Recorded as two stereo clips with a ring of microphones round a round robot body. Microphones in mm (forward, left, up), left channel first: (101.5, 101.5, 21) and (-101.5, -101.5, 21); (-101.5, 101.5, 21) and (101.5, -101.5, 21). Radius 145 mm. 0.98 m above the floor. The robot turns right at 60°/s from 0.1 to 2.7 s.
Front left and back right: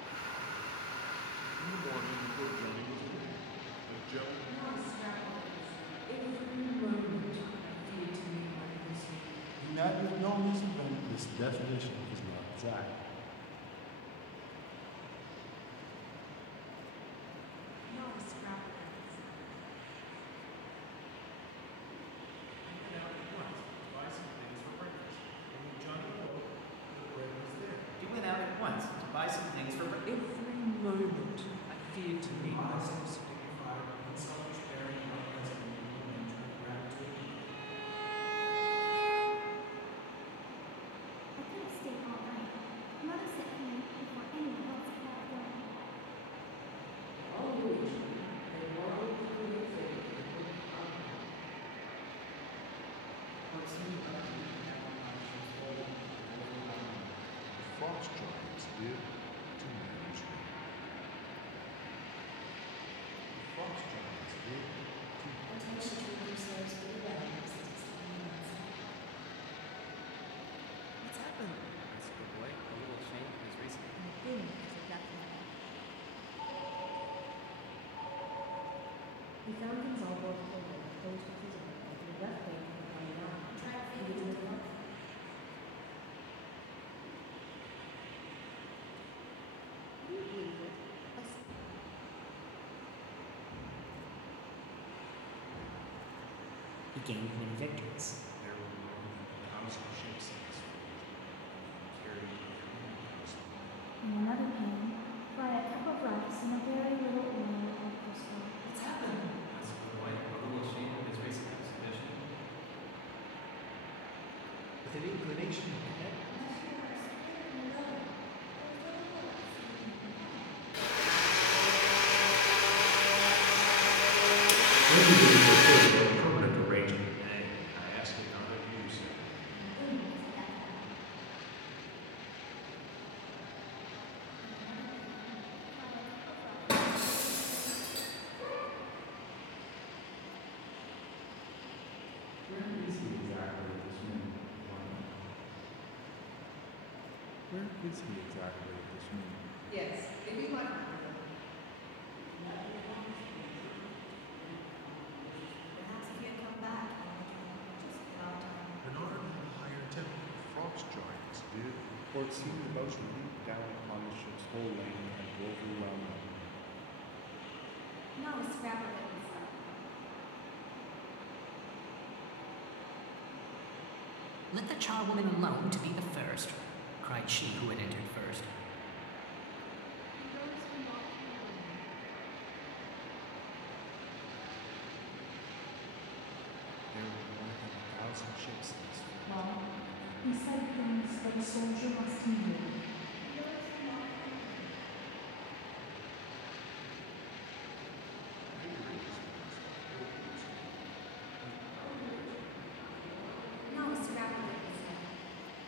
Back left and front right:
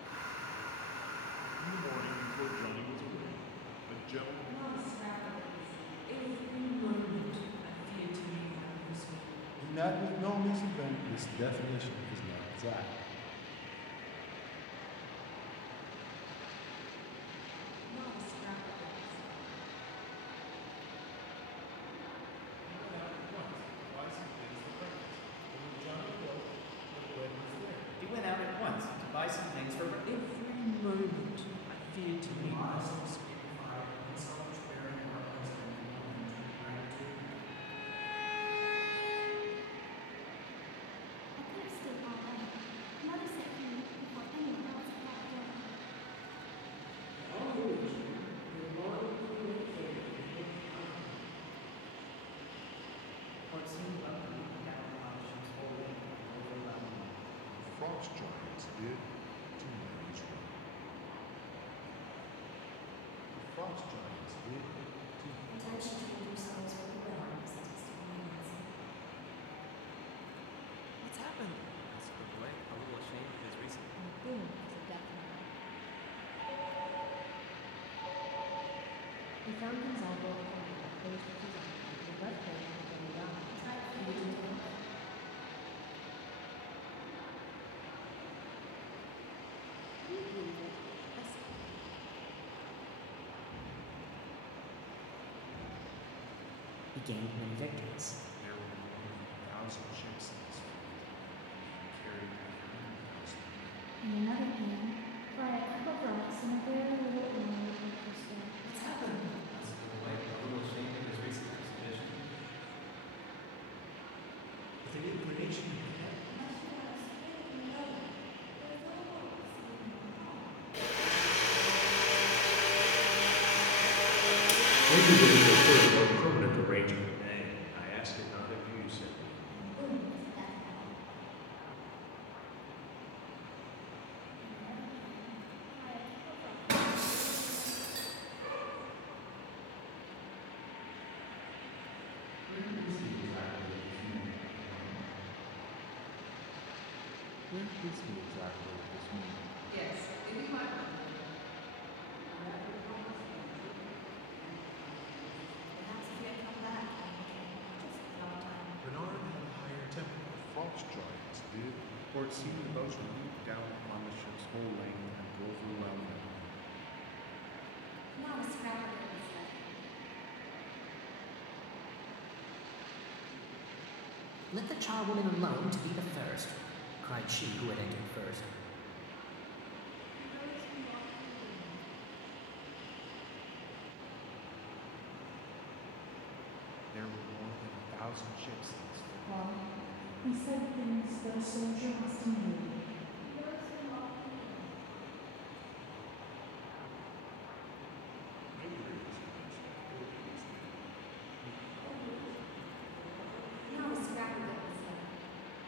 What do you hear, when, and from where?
1.6 s a man speaking: 115° left, 0.6 m; by 4.4 s straight behind, 0.6 m
4.5 s a woman speaking: 25° left, 3.5 m
6.1 s a woman speaking: 120° left, 2 m
9.6 s a man speaking: 135° right, 0.9 m
11.1 s a man speaking: 85° left, 0.8 m
17.9 s a woman speaking: 85° left, 1.3 m
22.7 s a man speaking: 105° right, 1.0 m
28.0 s a man speaking: 165° right, 1.3 m
30.1 s a woman speaking: 135° left, 0.9 m
32.2 s a man speaking: straight ahead, 3 m
37.5 s a violin: 160° right, 0.5 m
41.4 s a woman speaking: 50° right, 1.5 m
47.2 s a woman speaking: 30° left, 1.7 m
53.5 s a man speaking: straight behind, 2.0 m
57.4 s a man speaking: straight ahead, 0.7 m
63.2 s a man speaking: 160° right, 0.8 m
65.5 s a woman speaking: 135° left, 3 m
71.0 s a man speaking: 95° left, 0.6 m
74.0 s a woman speaking: 105° right, 0.5 m
76.4 s a phone ringing: 85° left, 1.8 m
79.5 s a woman speaking: 175° left, 0.7 m
83.5 s a woman speaking: straight ahead, 2.5 m
90.0 s a woman speaking: 115° left, 0.8 m
91.5 s a thud: 150° left, 2 m
97.0 s a man speaking: 100° right, 0.6 m
98.4 s a man speaking: straight behind, 0.9 m
104.0 s a woman speaking: 5° left, 0.6 m
108.6 s a man speaking: 85° left, 2 m
114.8 s a man speaking: 50° right, 1.1 m
116.2 s a woman speaking: 5° left, 3 m
120.7 s a blender: 70° left, 0.8 m
124.9 s a man speaking: 175° right, 1.3 m
127.2 s a man speaking: 170° right, 1.2 m
129.5 s a woman speaking: 30° left, 3 m
134.4 s a woman speaking: 25° left, 1.4 m
136.7 s breaking glass: 25° right, 2.5 m
142.5 s a man speaking: 15° right, 1.8 m
147.5 s a man speaking: 15° left, 0.5 m
149.7 s a woman speaking: 15° right, 2 m
152.3 s a man speaking: 50° left, 3 m
155.8 s a woman speaking: 80° left, 1.6 m
158.8 s a man speaking: 130° right, 1.0 m
160.2 s a man speaking: 170° right, 0.6 m
162.1 s a man speaking: 80° right, 0.6 m
168.2 s a woman speaking: 50° right, 1.5 m
174.5 s a man speaking: 120° right, 0.7 m
180.2 s a woman speaking: 95° right, 0.7 m
186.9 s a man speaking: 125° right, 0.5 m
189.3 s a woman speaking: 25° left, 1.0 m
193.2 s a woman speaking: 95° left, 1.4 m
198.5 s a man speaking: 100° right, 0.9 m
201.6 s a woman speaking: 10° left, 2.5 m
203.7 s a woman speaking: 25° left, 2 m